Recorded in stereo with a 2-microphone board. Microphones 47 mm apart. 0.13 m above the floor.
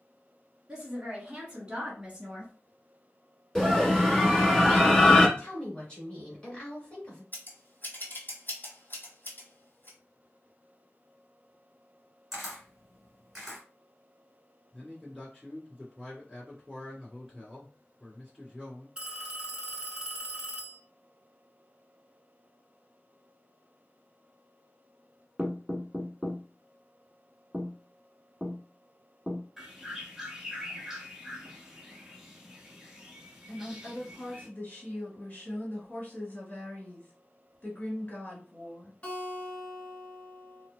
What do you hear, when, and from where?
0.7 s a woman speaking: 15° right (ahead or behind), 1.5 m; by 2.5 s 25° right (ahead or behind), 1.5 m
3.5 s a scream: 10° left (ahead or behind), 1.2 m
5.4 s a woman speaking: 20° left (ahead or behind), 1.5 m
7.3 s scissors: 45° left (ahead or behind), 0.7 m
12.3 s a camera shutter: 5° right (ahead or behind), 1.7 m
14.7 s a man speaking: centre (ahead or behind), 1.8 m
19.0 s a phone ringing: 20° right (ahead or behind), 0.8 m
25.4 s knocking: 10° right (ahead or behind), 0.9 m
29.6 s a bird: 10° right (ahead or behind), 0.8 m
33.5 s a woman speaking: 30° left (ahead or behind), 1.5 m
39.0 s a guitar: 30° left (ahead or behind), 1.0 m